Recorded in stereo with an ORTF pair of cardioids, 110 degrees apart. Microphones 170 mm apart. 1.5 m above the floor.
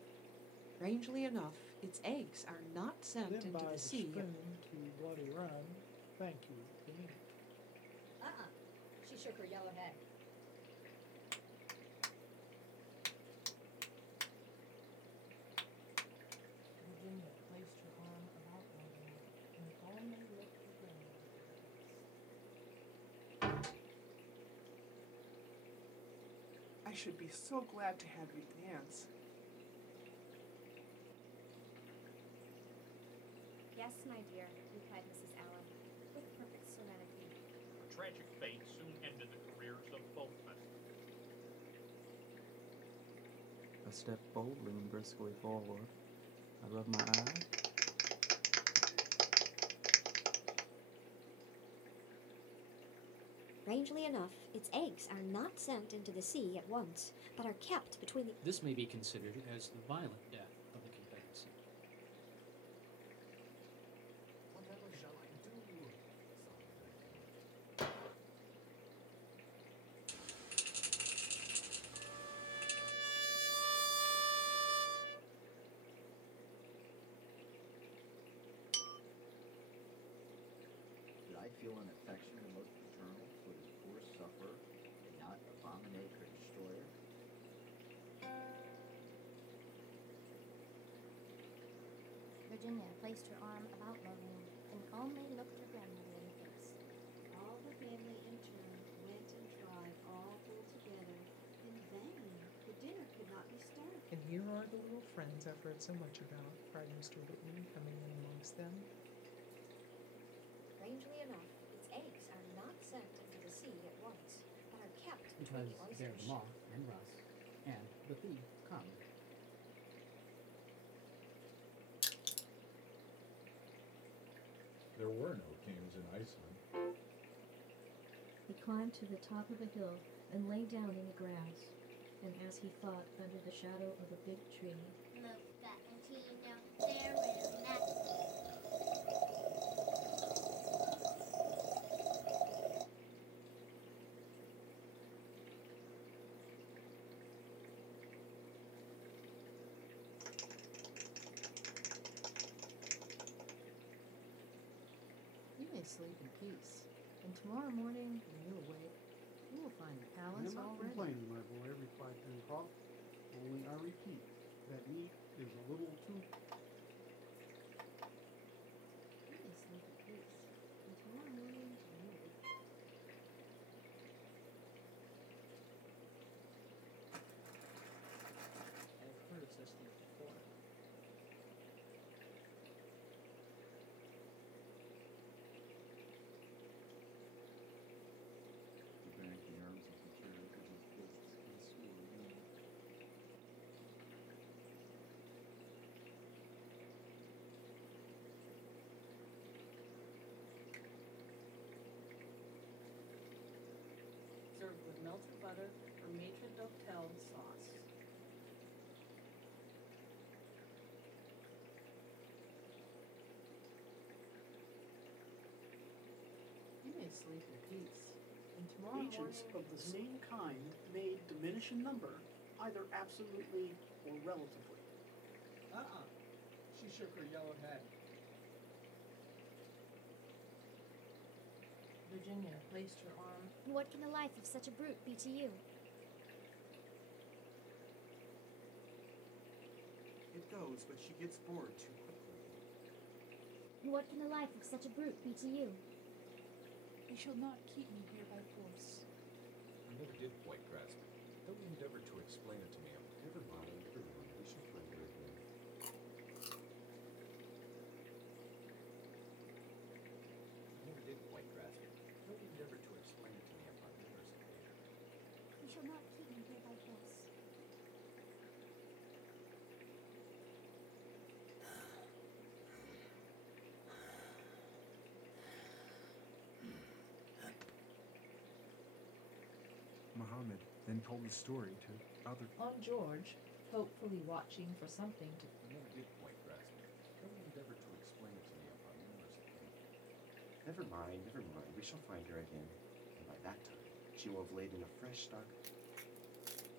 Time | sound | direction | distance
0.8 | a woman speaking | 5° right | 0.8 m
3.3 | a man speaking | 40° left | 0.6 m
8.2 | a woman speaking | 40° right | 1.1 m
11.3 | a clap | 15° left | 1.6 m
16.8 | a woman speaking | 15° left | 1.4 m
23.4 | a door slam | 5° left | 2.5 m
26.9 | a woman speaking | straight ahead | 1.2 m
33.8 | a woman speaking | 55° right | 1.1 m
37.8 | a man speaking | 5° left | 1.3 m
43.9 | a man speaking | 20° right | 0.5 m
46.9 | a clap | 60° right | 0.7 m
53.7 | a woman speaking | 40° left | 0.6 m
58.4 | a man speaking | 40° right | 0.8 m
64.5 | a man speaking | 10° right | 2.5 m
67.8 | a gunshot | 25° left | 0.9 m
70.1 | a bell | 15° right | 1.8 m
71.9 | a trumpet | 30° right | 1.8 m
78.7 | a bell | 45° right | 0.9 m
81.3 | a man speaking | 10° left | 1.9 m
88.2 | a guitar | straight ahead | 2 m
92.5 | a woman speaking | 20° right | 0.7 m
97.3 | a woman speaking | 25° right | 2.5 m
104.1 | a woman speaking | 65° left | 0.7 m
110.8 | a woman speaking | 10° right | 2.5 m
115.4 | a man speaking | 65° right | 0.7 m
122.0 | crushing | 35° left | 0.9 m
125.0 | a man speaking | 35° left | 0.7 m
126.7 | a piano | 10° left | 2 m
128.5 | a woman speaking | 50° right | 1.3 m
135.1 | singing | 20° right | 3 m
136.8 | boiling | 50° right | 1.1 m
150.2 | a clap | 30° right | 1.4 m
155.6 | a woman speaking | 20° right | 0.8 m
160.3 | a man speaking | 20° left | 0.7 m
166.3 | an alarm clock | 15° right | 2 m
169.3 | a woman speaking | 35° right | 1.8 m
172.4 | a violin | 35° right | 1.0 m
177.1 | crumpling | 30° right | 1.6 m
179.0 | a man speaking | 20° left | 1.5 m
189.0 | a man speaking | 30° right | 1.8 m
200.7 | a finger snap | 20° right | 2.5 m
204.5 | a woman speaking | 15° right | 1.9 m
216.8 | a woman speaking | 10° right | 1.6 m
218.9 | a man speaking | 20° right | 1.5 m
225.7 | a woman speaking | 20° right | 2 m
232.1 | a woman speaking | 5° left | 1.1 m
233.7 | a woman speaking | 45° right | 0.5 m
240.3 | a man speaking | 5° right | 1.5 m
243.8 | a woman speaking | 35° right | 0.6 m
247.1 | a woman speaking | 70° right | 0.6 m
249.9 | a man speaking | 25° right | 1.3 m
253.2 | a man speaking | 5° left | 2.5 m
255.8 | chewing | 35° left | 0.8 m
260.8 | a man speaking | 10° right | 2 m
265.6 | a woman speaking | 15° right | 0.7 m
271.6 | a gasp | straight ahead | 1.1 m
277.6 | snoring | 5° left | 0.7 m
280.1 | a man speaking | 10° left | 0.6 m
282.6 | a woman speaking | 50° left | 0.7 m
285.6 | a man speaking | 20° right | 0.8 m
290.6 | a man speaking | 10° right | 1.1 m
295.6 | a crack | 20° right | 0.8 m